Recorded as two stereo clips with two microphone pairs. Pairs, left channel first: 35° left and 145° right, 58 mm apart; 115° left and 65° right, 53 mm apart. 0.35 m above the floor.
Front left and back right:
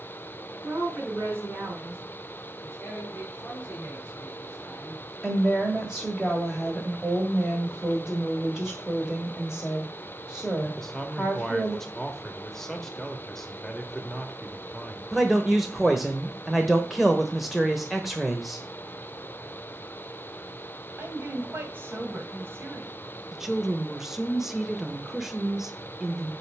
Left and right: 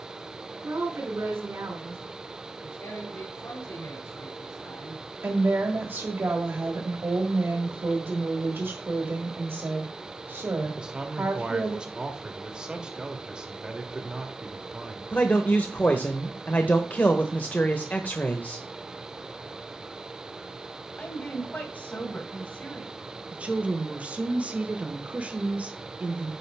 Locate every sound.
0.6 s a woman speaking: 95° right, 4.5 m
2.6 s a man speaking: 105° left, 2.5 m
5.2 s a woman speaking: 60° right, 1.6 m
10.8 s a man speaking: 40° right, 1.4 m
15.1 s a man speaking: 130° left, 1.0 m
21.0 s a woman speaking: 170° left, 2.5 m
23.3 s a woman speaking: 75° right, 1.0 m